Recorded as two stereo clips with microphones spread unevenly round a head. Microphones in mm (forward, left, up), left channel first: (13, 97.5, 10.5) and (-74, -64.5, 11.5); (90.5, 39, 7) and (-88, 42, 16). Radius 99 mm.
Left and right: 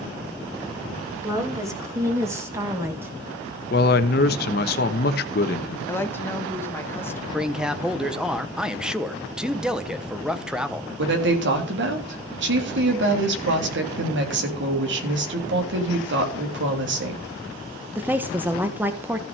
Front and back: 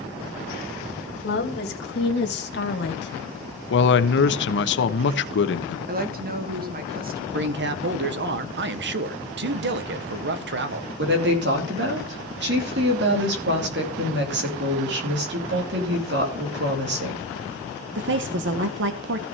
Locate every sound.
1.2 s a woman speaking: 40° right, 3 m
3.7 s a man speaking: 20° left, 1.1 m
5.9 s a woman speaking: 140° left, 1.9 m
7.3 s a man speaking: 155° left, 1.2 m
11.0 s a woman speaking: 140° right, 3.5 m
17.9 s a woman speaking: 160° left, 1.1 m